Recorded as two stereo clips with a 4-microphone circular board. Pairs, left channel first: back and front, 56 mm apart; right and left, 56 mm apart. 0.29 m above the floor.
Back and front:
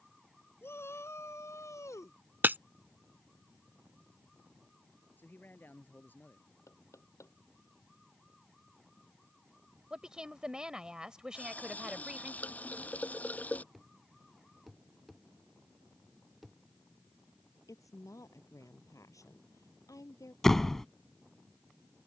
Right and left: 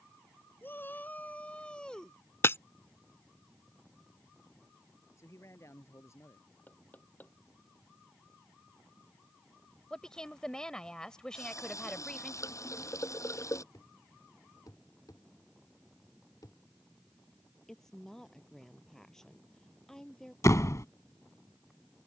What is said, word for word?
Woo! So he ran down and told his mother. What became of the man, I asked, wishing I could have had a briefing. It's not a grand passion. I'm their...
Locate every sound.
0.6 s a shout: 140° right; by 2.2 s 170° right
2.4 s breaking glass: 50° right
5.2 s a man speaking: 125° right
6.7 s knocking: 150° right
9.9 s a woman speaking: 40° right
11.3 s a running tap: 115° right
13.7 s a thud: 85° right
17.7 s a woman speaking: 170° right
20.4 s a door slam: 95° right